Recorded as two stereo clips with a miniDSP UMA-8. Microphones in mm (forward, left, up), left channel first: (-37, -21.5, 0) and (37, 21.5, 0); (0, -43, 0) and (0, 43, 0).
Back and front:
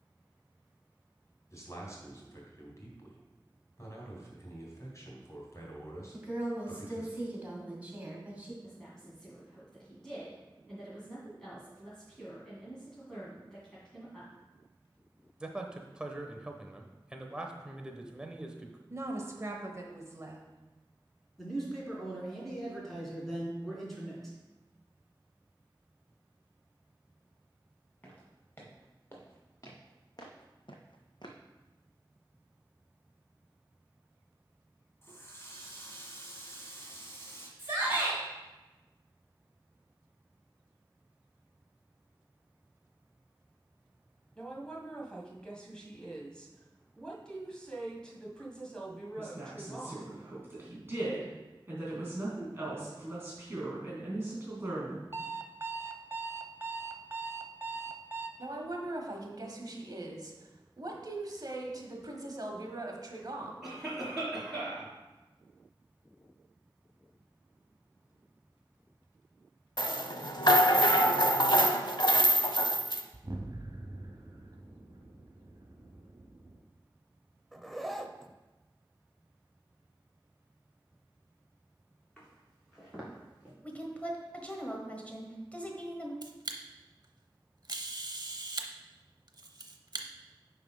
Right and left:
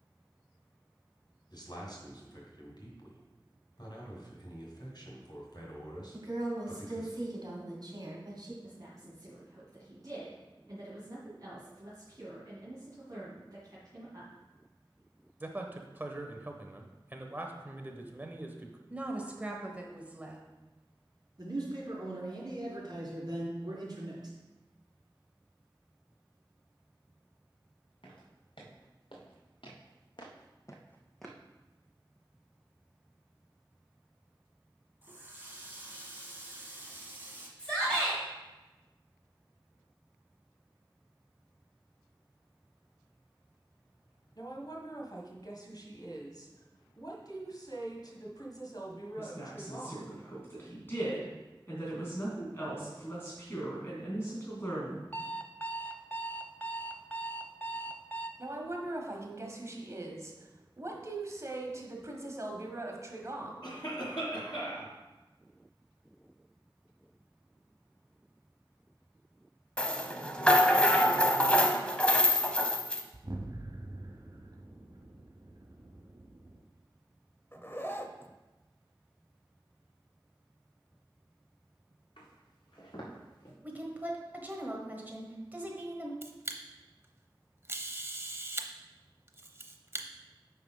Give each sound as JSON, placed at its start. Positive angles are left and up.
{"t": 1.5, "sound": "a man speaking", "azimuth_deg": -105, "distance_m": 2.5}
{"t": 6.1, "sound": "a woman speaking", "azimuth_deg": 100, "distance_m": 2.5}
{"t": 8.6, "sound": "a woman speaking", "azimuth_deg": 125, "distance_m": 2.0}
{"t": 15.4, "sound": "a man speaking", "azimuth_deg": 95, "distance_m": 0.9}
{"t": 18.9, "sound": "a woman speaking", "azimuth_deg": 30, "distance_m": 1.1}
{"t": 21.4, "sound": "a man speaking", "azimuth_deg": 120, "distance_m": 3.0}
{"t": 28.0, "sound": "footsteps", "azimuth_deg": -75, "distance_m": 4.0}
{"t": 35.0, "sound": "a running tap", "azimuth_deg": 155, "distance_m": 1.5}
{"t": 37.6, "sound": "a shout", "azimuth_deg": -20, "distance_m": 1.9}
{"t": 44.4, "sound": "a woman speaking", "azimuth_deg": -75, "distance_m": 1.7}
{"t": 49.2, "sound": "a woman speaking", "azimuth_deg": -30, "distance_m": 3.5}
{"t": 55.1, "sound": "an alarm clock", "azimuth_deg": -25, "distance_m": 0.5}
{"t": 58.4, "sound": "a woman speaking", "azimuth_deg": 45, "distance_m": 1.4}
{"t": 63.6, "sound": "a cough", "azimuth_deg": -55, "distance_m": 4.5}
{"t": 69.8, "sound": "a rattle", "azimuth_deg": -165, "distance_m": 0.7}
{"t": 73.1, "sound": "an explosion", "azimuth_deg": 65, "distance_m": 1.1}
{"t": 77.5, "sound": "a zipper", "azimuth_deg": -65, "distance_m": 0.6}
{"t": 82.2, "sound": "footsteps", "azimuth_deg": -70, "distance_m": 3.5}
{"t": 83.6, "sound": "a woman speaking", "azimuth_deg": 145, "distance_m": 1.3}
{"t": 86.2, "sound": "a camera shutter", "azimuth_deg": 35, "distance_m": 0.7}